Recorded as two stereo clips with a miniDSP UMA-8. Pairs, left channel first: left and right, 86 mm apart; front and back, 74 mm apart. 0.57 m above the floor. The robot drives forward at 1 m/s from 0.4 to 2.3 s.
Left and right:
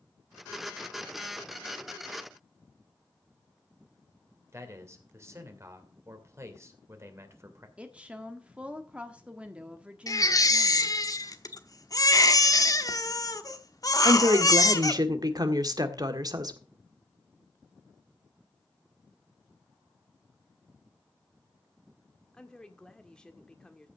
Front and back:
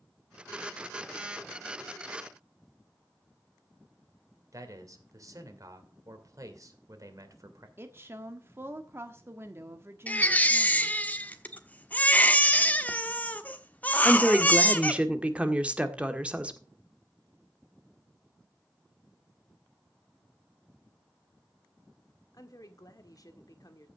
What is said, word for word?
That is, the synagogue, or place where they met for prayer. It shone full across the window of Virginia's room. I'm very glad he shouldn't become your stepdaughter's husband. I'm very glad he shouldn't become your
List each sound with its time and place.
4.5 s a man speaking: 145° right, 2.5 m
7.8 s a woman speaking: 155° right, 1.3 m
10.1 s a baby crying: 60° left, 1.1 m
14.0 s a woman speaking: 110° right, 1.5 m
22.3 s a woman speaking: 10° left, 1.5 m